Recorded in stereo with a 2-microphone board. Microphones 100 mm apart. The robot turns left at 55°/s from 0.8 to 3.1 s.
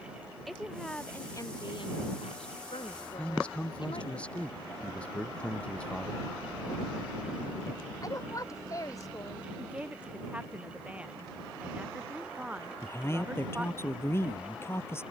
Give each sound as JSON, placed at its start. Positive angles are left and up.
{"t": 0.5, "sound": "a woman speaking", "azimuth_deg": 180}
{"t": 3.2, "sound": "a man speaking", "side_deg": 15}
{"t": 8.0, "sound": "a woman speaking", "side_deg": 35}
{"t": 9.6, "sound": "a woman speaking", "side_deg": -10}
{"t": 12.8, "sound": "a man speaking", "side_deg": 25}